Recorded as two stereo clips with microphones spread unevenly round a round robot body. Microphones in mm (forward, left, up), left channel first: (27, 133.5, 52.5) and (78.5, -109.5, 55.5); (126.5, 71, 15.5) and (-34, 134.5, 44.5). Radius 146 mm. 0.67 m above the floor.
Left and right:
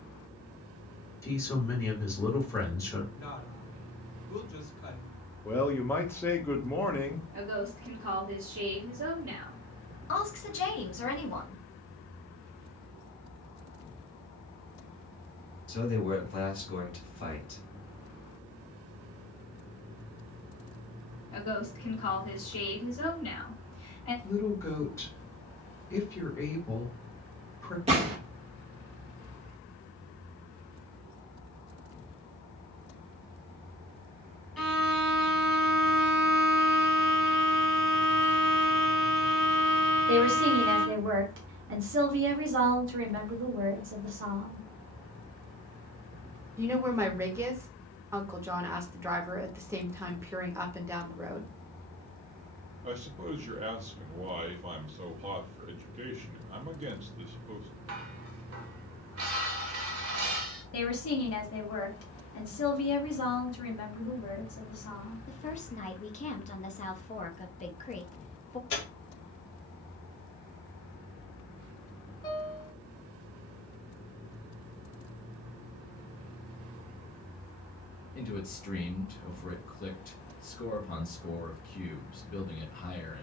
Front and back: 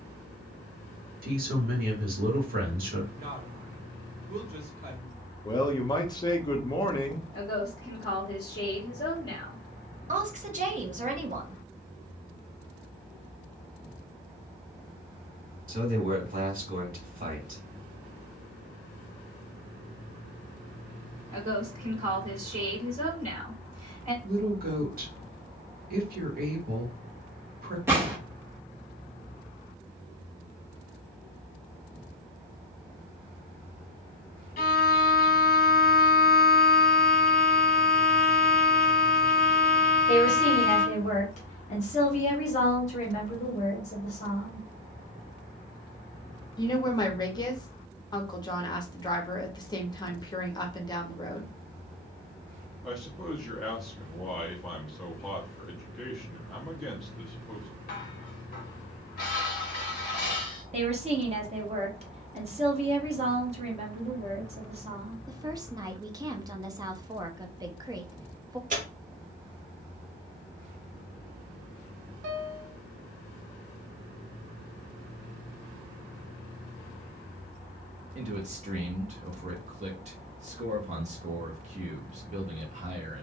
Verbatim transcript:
See so many of his little friends show. We'll just cut. Well, you might say good morning. A ghost can call his shade his own now. Ask Sir James or anyone. So they were at last going to fight. A ghost can call his shade his own now. And little goat, if you're able, prepare. They were singing as they worked, and Sylvia resolved to remember the words of the song. You know where my rig is? Uncle John asked the driver at the same time peering up and down the road. I suppose you're asking why, if I'm so hot for education, I'm against this posting. They were singing as they worked, and Sylvia resolved to remember the words of the song. The first night we camped on the South Fork of Big Creek. For Into it streamed, over it clicked, score upon score of cubes, building it higher and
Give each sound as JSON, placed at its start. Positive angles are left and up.
{"t": 1.2, "sound": "a man speaking", "azimuth_deg": 175, "distance_m": 1.3}
{"t": 3.1, "sound": "a woman speaking", "azimuth_deg": 130, "distance_m": 1.7}
{"t": 5.5, "sound": "a man speaking", "azimuth_deg": 25, "distance_m": 0.6}
{"t": 7.3, "sound": "a woman speaking", "azimuth_deg": -75, "distance_m": 1.2}
{"t": 10.1, "sound": "a woman speaking", "azimuth_deg": 115, "distance_m": 1.2}
{"t": 15.7, "sound": "a man speaking", "azimuth_deg": 120, "distance_m": 2.0}
{"t": 21.3, "sound": "a woman speaking", "azimuth_deg": 120, "distance_m": 2.0}
{"t": 24.2, "sound": "a woman speaking", "azimuth_deg": 175, "distance_m": 1.2}
{"t": 27.9, "sound": "a gunshot", "azimuth_deg": -120, "distance_m": 1.1}
{"t": 34.6, "sound": "a violin", "azimuth_deg": 15, "distance_m": 0.8}
{"t": 40.1, "sound": "a woman speaking", "azimuth_deg": -50, "distance_m": 1.0}
{"t": 46.6, "sound": "a woman speaking", "azimuth_deg": -5, "distance_m": 0.9}
{"t": 52.8, "sound": "a man speaking", "azimuth_deg": -90, "distance_m": 0.7}
{"t": 57.9, "sound": "dishes clattering", "azimuth_deg": -60, "distance_m": 1.2}
{"t": 60.7, "sound": "a woman speaking", "azimuth_deg": 105, "distance_m": 1.5}
{"t": 65.3, "sound": "a woman speaking", "azimuth_deg": 90, "distance_m": 0.7}
{"t": 68.7, "sound": "tearing paper", "azimuth_deg": 115, "distance_m": 1.4}
{"t": 72.2, "sound": "a piano", "azimuth_deg": 175, "distance_m": 0.7}
{"t": 78.2, "sound": "a man speaking", "azimuth_deg": 125, "distance_m": 0.9}